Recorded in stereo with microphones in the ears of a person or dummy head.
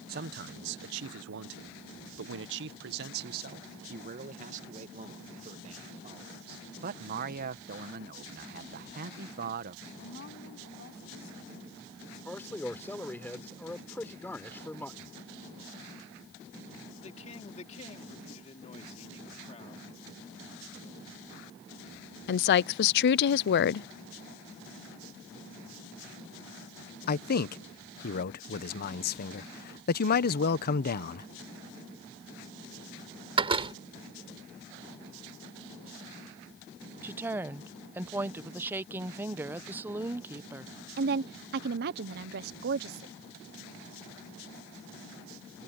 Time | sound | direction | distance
0.1 | a man speaking | 50° right (ahead or behind) | ?
6.8 | a man speaking | 50° right (ahead or behind) | ?
10.0 | a woman speaking | 60° left (ahead or behind) | ?
12.2 | a man speaking | 10° left (ahead or behind) | ?
17.0 | a woman speaking | 40° left (ahead or behind) | ?
22.3 | a woman speaking | 60° left (ahead or behind) | ?
27.1 | a man speaking | 50° left (ahead or behind) | ?
33.4 | a door slam | 30° right (ahead or behind) | ?
37.0 | a woman speaking | 10° right (ahead or behind) | ?
41.0 | a woman speaking | 60° right (ahead or behind) | ?